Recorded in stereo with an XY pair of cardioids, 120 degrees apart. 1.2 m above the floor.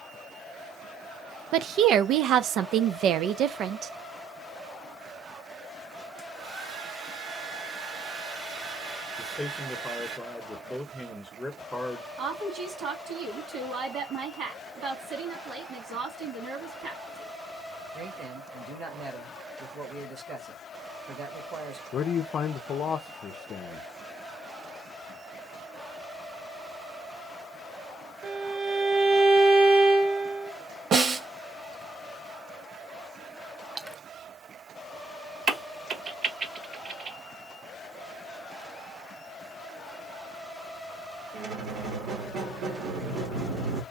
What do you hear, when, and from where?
1.5 s a woman speaking: 65° right, 0.5 m
6.2 s a hair dryer: 70° right, 2 m
9.2 s a man speaking: 10° left, 1.1 m
12.2 s a woman speaking: 60° right, 2.5 m
17.9 s a man speaking: 55° right, 1.7 m
21.9 s a man speaking: 50° left, 0.6 m
28.2 s a violin: 70° right, 2 m
30.9 s a snare drum: 60° right, 2.0 m
33.8 s a splash: 25° right, 0.6 m
35.5 s a crack: 50° right, 1.5 m
41.3 s a squeak: 60° right, 1.7 m